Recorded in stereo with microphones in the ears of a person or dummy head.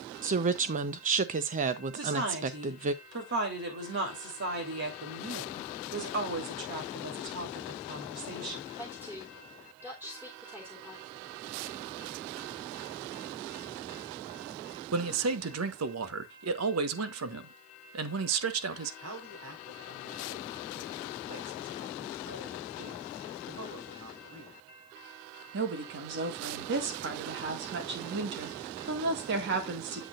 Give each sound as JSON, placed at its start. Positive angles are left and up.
{"t": 0.2, "sound": "a woman speaking", "side_deg": -40, "distance_m": 0.7}
{"t": 1.9, "sound": "a woman speaking", "side_deg": -60, "distance_m": 3.0}
{"t": 8.8, "sound": "a woman speaking", "side_deg": -10, "distance_m": 3.5}
{"t": 14.9, "sound": "a man speaking", "side_deg": -80, "distance_m": 1.2}
{"t": 19.0, "sound": "a man speaking", "side_deg": -85, "distance_m": 4.0}
{"t": 25.5, "sound": "a woman speaking", "side_deg": -60, "distance_m": 1.5}